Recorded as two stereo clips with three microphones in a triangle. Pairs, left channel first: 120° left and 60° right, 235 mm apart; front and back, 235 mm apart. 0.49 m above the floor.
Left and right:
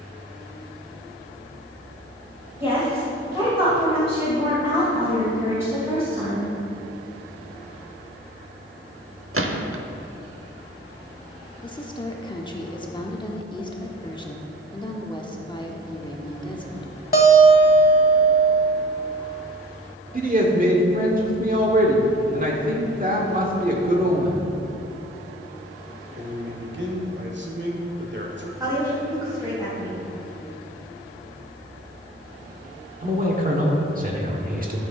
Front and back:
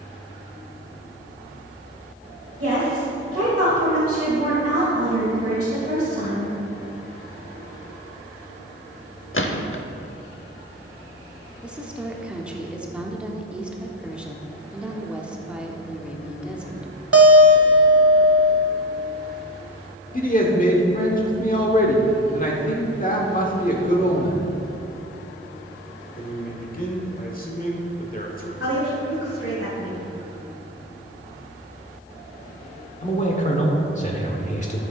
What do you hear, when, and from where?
2.6 s a woman speaking: 135° right, 2.5 m
9.3 s a gunshot: 35° right, 0.8 m
11.6 s a woman speaking: 105° left, 0.9 m
17.1 s a guitar: 170° left, 1.0 m
20.1 s a man speaking: 30° right, 1.5 m
26.2 s a man speaking: 45° right, 1.5 m
28.6 s a woman speaking: 15° left, 2.5 m
33.0 s a man speaking: 35° right, 1.4 m